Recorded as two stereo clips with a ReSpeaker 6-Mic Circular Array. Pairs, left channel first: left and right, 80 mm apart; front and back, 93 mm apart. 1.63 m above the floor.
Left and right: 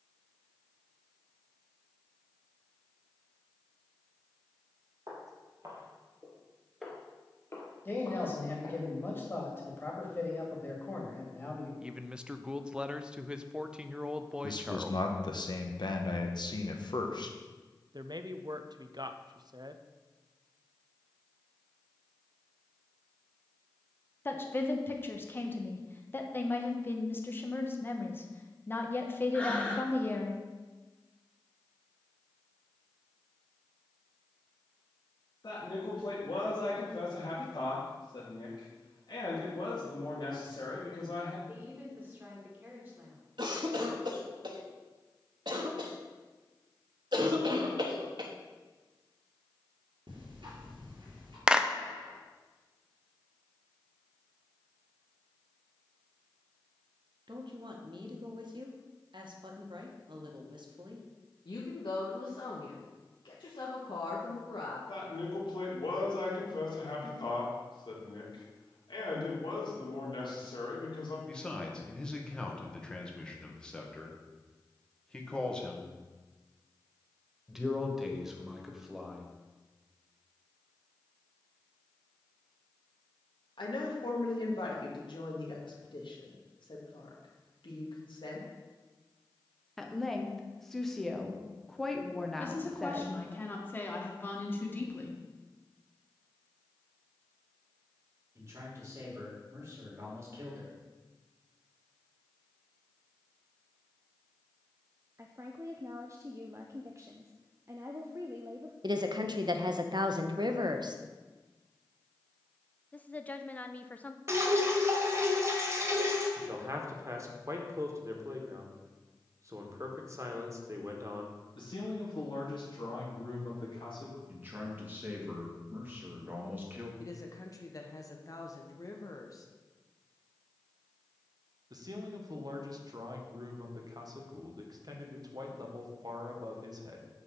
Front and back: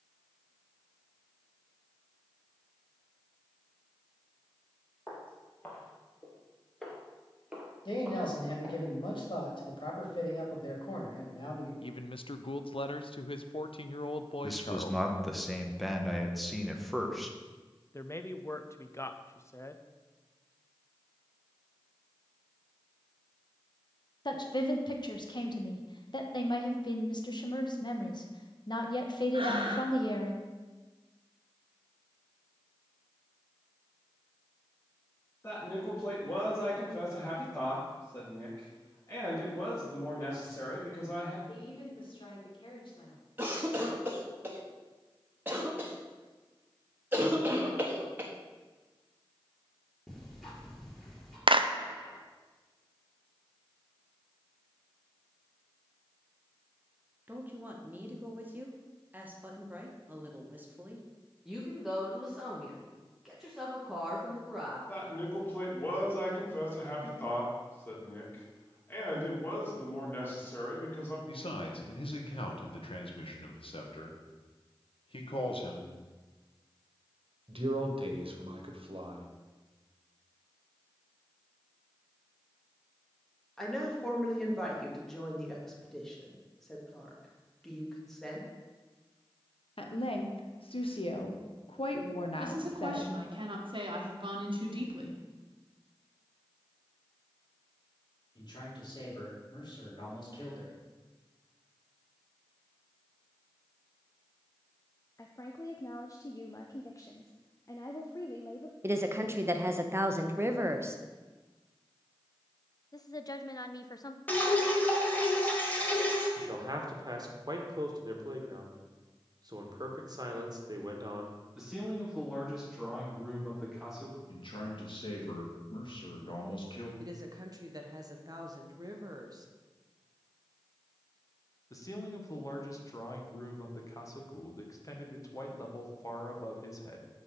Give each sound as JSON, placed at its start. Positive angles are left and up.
{"t": 5.1, "sound": "footsteps", "azimuth_deg": -65, "distance_m": 3.0}
{"t": 7.8, "sound": "a man speaking", "azimuth_deg": 25, "distance_m": 2.0}
{"t": 11.8, "sound": "a man speaking", "azimuth_deg": -10, "distance_m": 0.6}
{"t": 14.4, "sound": "a man speaking", "azimuth_deg": 90, "distance_m": 1.0}
{"t": 17.9, "sound": "a man speaking", "azimuth_deg": -60, "distance_m": 0.6}
{"t": 24.2, "sound": "a woman speaking", "azimuth_deg": 30, "distance_m": 1.1}
{"t": 29.3, "sound": "breathing", "azimuth_deg": 165, "distance_m": 1.1}
{"t": 35.4, "sound": "a man speaking", "azimuth_deg": 60, "distance_m": 2.0}
{"t": 41.5, "sound": "a woman speaking", "azimuth_deg": -25, "distance_m": 2.5}
{"t": 43.4, "sound": "a cough", "azimuth_deg": -110, "distance_m": 1.3}
{"t": 50.1, "sound": "ticking", "azimuth_deg": -85, "distance_m": 4.5}
{"t": 51.5, "sound": "a clap", "azimuth_deg": -170, "distance_m": 0.5}
{"t": 57.3, "sound": "a woman speaking", "azimuth_deg": -110, "distance_m": 1.4}
{"t": 61.5, "sound": "a woman speaking", "azimuth_deg": 95, "distance_m": 1.3}
{"t": 64.9, "sound": "a man speaking", "azimuth_deg": 70, "distance_m": 2.5}
{"t": 71.3, "sound": "a man speaking", "azimuth_deg": 10, "distance_m": 1.5}
{"t": 77.5, "sound": "a man speaking", "azimuth_deg": -175, "distance_m": 1.4}
{"t": 83.6, "sound": "a woman speaking", "azimuth_deg": 85, "distance_m": 2.0}
{"t": 89.8, "sound": "a woman speaking", "azimuth_deg": 5, "distance_m": 1.1}
{"t": 92.4, "sound": "a woman speaking", "azimuth_deg": 155, "distance_m": 1.5}
{"t": 98.3, "sound": "a man speaking", "azimuth_deg": -40, "distance_m": 3.5}
{"t": 105.2, "sound": "a woman speaking", "azimuth_deg": -45, "distance_m": 0.6}
{"t": 108.8, "sound": "a woman speaking", "azimuth_deg": -115, "distance_m": 0.8}
{"t": 112.9, "sound": "a woman speaking", "azimuth_deg": 25, "distance_m": 0.6}
{"t": 114.3, "sound": "dripping", "azimuth_deg": -60, "distance_m": 1.7}
{"t": 116.4, "sound": "a man speaking", "azimuth_deg": -140, "distance_m": 1.4}
{"t": 121.5, "sound": "a man speaking", "azimuth_deg": 95, "distance_m": 2.5}
{"t": 124.3, "sound": "a man speaking", "azimuth_deg": -25, "distance_m": 2.0}
{"t": 127.0, "sound": "a woman speaking", "azimuth_deg": 135, "distance_m": 1.2}
{"t": 131.7, "sound": "a man speaking", "azimuth_deg": -50, "distance_m": 1.4}